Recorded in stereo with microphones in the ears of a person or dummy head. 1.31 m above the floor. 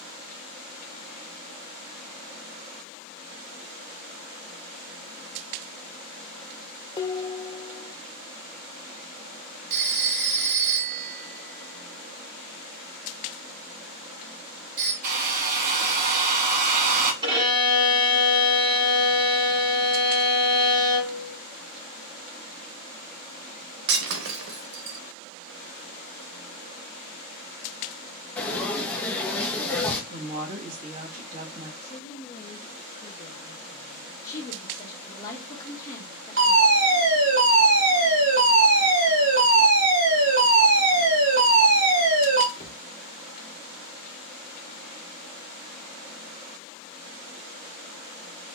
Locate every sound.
7.0 s dishes clattering: 25° left (ahead or behind), 0.6 m
9.7 s a phone ringing: 45° right (ahead or behind), 3 m
15.0 s a hair dryer: 45° right (ahead or behind), 1.7 m
17.2 s a violin: 30° right (ahead or behind), 2 m
23.9 s breaking glass: 60° right (ahead or behind), 1.0 m
28.4 s frying: 10° left (ahead or behind), 1.1 m
30.1 s a woman speaking: 40° right (ahead or behind), 1.9 m
31.8 s a woman speaking: 35° left (ahead or behind), 0.8 m
34.2 s a woman speaking: 20° left (ahead or behind), 2 m
36.4 s a fire alarm: 60° right (ahead or behind), 2 m
42.6 s a cupboard door: 25° left (ahead or behind), 1.8 m